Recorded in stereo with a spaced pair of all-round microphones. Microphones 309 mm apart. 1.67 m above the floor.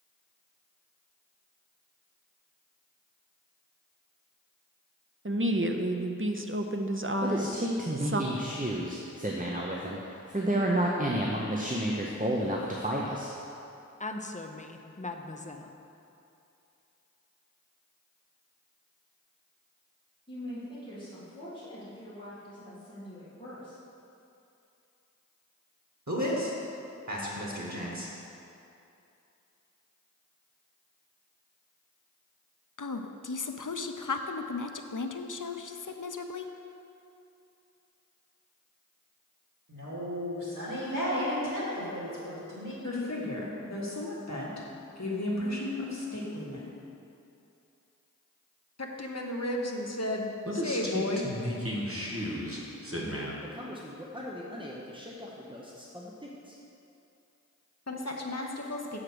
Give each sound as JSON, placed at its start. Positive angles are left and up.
{"t": 5.2, "sound": "a woman speaking", "side_deg": -40, "distance_m": 0.5}
{"t": 7.2, "sound": "a man speaking", "side_deg": -25, "distance_m": 0.6}
{"t": 14.0, "sound": "a woman speaking", "side_deg": 25, "distance_m": 0.5}
{"t": 20.3, "sound": "a woman speaking", "side_deg": 15, "distance_m": 2.0}
{"t": 26.1, "sound": "a man speaking", "side_deg": -60, "distance_m": 1.1}
{"t": 32.8, "sound": "a woman speaking", "side_deg": 75, "distance_m": 0.6}
{"t": 39.7, "sound": "a woman speaking", "side_deg": -80, "distance_m": 2.0}
{"t": 42.8, "sound": "a woman speaking", "side_deg": 60, "distance_m": 1.5}
{"t": 48.8, "sound": "a woman speaking", "side_deg": 55, "distance_m": 0.8}
{"t": 50.5, "sound": "a man speaking", "side_deg": -45, "distance_m": 1.4}
{"t": 53.4, "sound": "a man speaking", "side_deg": -15, "distance_m": 0.7}
{"t": 57.9, "sound": "a woman speaking", "side_deg": 55, "distance_m": 0.9}